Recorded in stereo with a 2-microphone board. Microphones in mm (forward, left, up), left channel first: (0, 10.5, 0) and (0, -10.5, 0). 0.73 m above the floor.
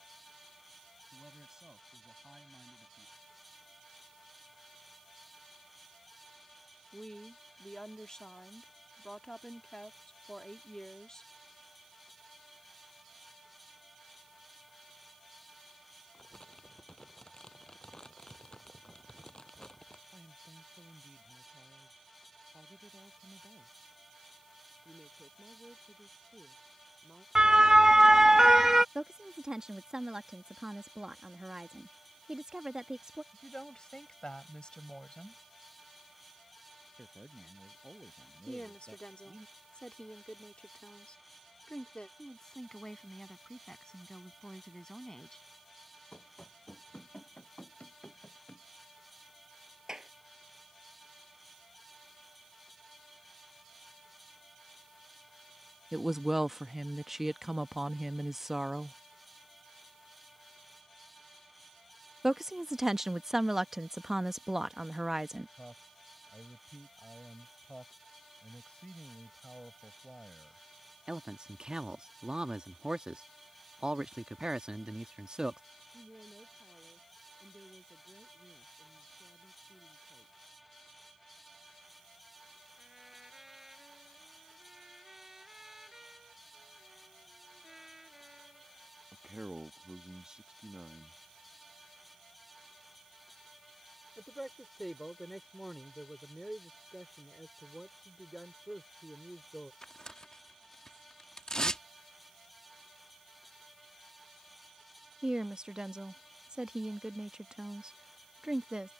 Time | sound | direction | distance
1.1 | a man speaking | 25° right (ahead or behind) | ?
6.9 | a woman speaking | 30° left (ahead or behind) | ?
16.1 | crumpling | 40° left (ahead or behind) | ?
20.1 | a woman speaking | 40° right (ahead or behind) | ?
24.9 | a woman speaking | 10° right (ahead or behind) | ?
27.4 | a siren | 45° right (ahead or behind) | ?
28.9 | a woman speaking | 40° right (ahead or behind) | ?
33.3 | a woman speaking | 45° left (ahead or behind) | ?
37.0 | a man speaking | 45° right (ahead or behind) | ?
38.5 | a woman speaking | 60° left (ahead or behind) | ?
42.2 | a woman speaking | 35° left (ahead or behind) | ?
46.1 | running footsteps | 85° left | ?
49.9 | a clap | 35° right (ahead or behind) | ?
55.9 | a woman speaking | 20° right (ahead or behind) | ?
62.2 | a woman speaking | 25° right (ahead or behind) | ?
65.6 | a man speaking | 70° left (ahead or behind) | ?
71.1 | a man speaking | 45° right (ahead or behind) | ?
75.9 | a woman speaking | 35° right (ahead or behind) | ?
82.8 | a trumpet | 25° right (ahead or behind) | ?
89.1 | a man speaking | 45° right (ahead or behind) | ?
94.2 | a man speaking | 20° left (ahead or behind) | ?
99.8 | tearing paper | 40° left (ahead or behind) | ?
105.2 | a woman speaking | 50° right (ahead or behind) | ?